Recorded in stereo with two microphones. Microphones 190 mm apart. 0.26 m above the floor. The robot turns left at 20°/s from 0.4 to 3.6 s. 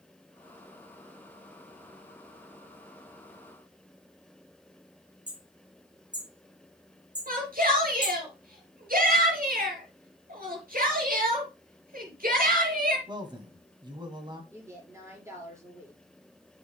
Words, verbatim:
I'll kill you! Get out here! I'll kill you! Get out here! Well then, you will allow... You get nine dollars a week.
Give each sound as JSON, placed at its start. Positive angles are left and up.
{"t": 5.3, "sound": "hammering", "side_deg": -75, "distance_m": 4.5}
{"t": 7.3, "sound": "a shout", "side_deg": -50, "distance_m": 4.0}
{"t": 13.1, "sound": "a man speaking", "side_deg": -25, "distance_m": 2.0}
{"t": 14.5, "sound": "a woman speaking", "side_deg": -15, "distance_m": 6.0}